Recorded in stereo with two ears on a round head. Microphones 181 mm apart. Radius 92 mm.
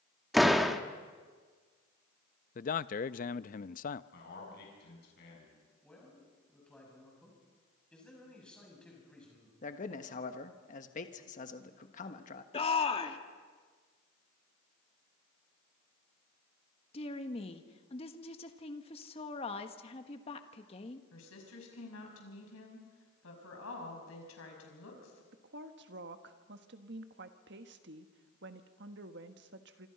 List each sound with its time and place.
0.3 s a door slam: centre (ahead or behind), 1.2 m
2.5 s a man speaking: 40° left (ahead or behind), 0.5 m
4.1 s a man speaking: 50° left (ahead or behind), 7 m
5.8 s a man speaking: 5° left (ahead or behind), 7 m
9.6 s a man speaking: 40° left (ahead or behind), 1.3 m
12.5 s a shout: 25° left (ahead or behind), 1.7 m
16.9 s a woman speaking: 30° left (ahead or behind), 1.3 m
21.1 s a woman speaking: 85° left, 6 m
25.3 s a woman speaking: 60° right (ahead or behind), 1.4 m